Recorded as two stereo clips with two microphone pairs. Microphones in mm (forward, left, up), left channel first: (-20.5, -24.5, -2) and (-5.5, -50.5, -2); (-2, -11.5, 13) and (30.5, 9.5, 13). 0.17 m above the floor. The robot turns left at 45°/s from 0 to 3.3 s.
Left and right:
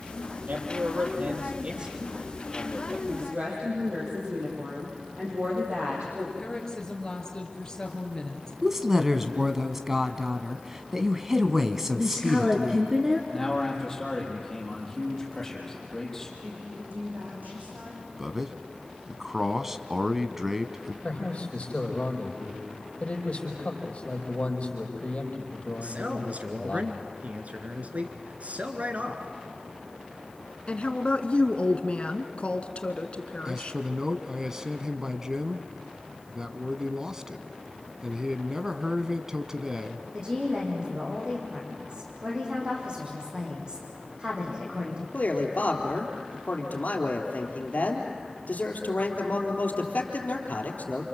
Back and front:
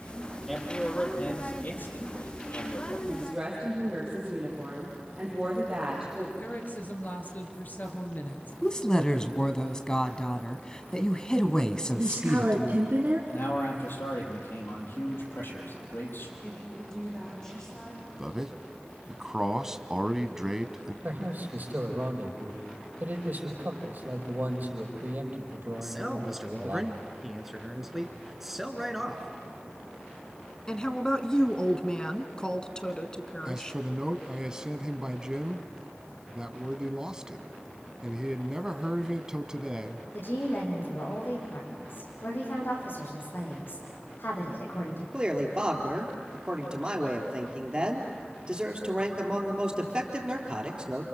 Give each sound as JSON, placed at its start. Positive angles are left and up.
{"t": 0.5, "sound": "a man speaking", "azimuth_deg": -50, "distance_m": 4.0}
{"t": 3.1, "sound": "a woman speaking", "azimuth_deg": -35, "distance_m": 6.5}
{"t": 6.4, "sound": "a woman speaking", "azimuth_deg": -175, "distance_m": 3.5}
{"t": 8.6, "sound": "a woman speaking", "azimuth_deg": -115, "distance_m": 1.3}
{"t": 12.0, "sound": "a woman speaking", "azimuth_deg": 10, "distance_m": 2.0}
{"t": 13.3, "sound": "a man speaking", "azimuth_deg": -160, "distance_m": 6.0}
{"t": 16.4, "sound": "a woman speaking", "azimuth_deg": -70, "distance_m": 8.0}
{"t": 18.2, "sound": "a man speaking", "azimuth_deg": -15, "distance_m": 1.0}
{"t": 21.0, "sound": "a man speaking", "azimuth_deg": 70, "distance_m": 5.0}
{"t": 25.8, "sound": "a man speaking", "azimuth_deg": -50, "distance_m": 2.0}
{"t": 30.7, "sound": "a woman speaking", "azimuth_deg": 145, "distance_m": 1.6}
{"t": 33.5, "sound": "a man speaking", "azimuth_deg": -15, "distance_m": 1.2}
{"t": 40.1, "sound": "a woman speaking", "azimuth_deg": -120, "distance_m": 7.5}
{"t": 45.1, "sound": "a man speaking", "azimuth_deg": 95, "distance_m": 3.5}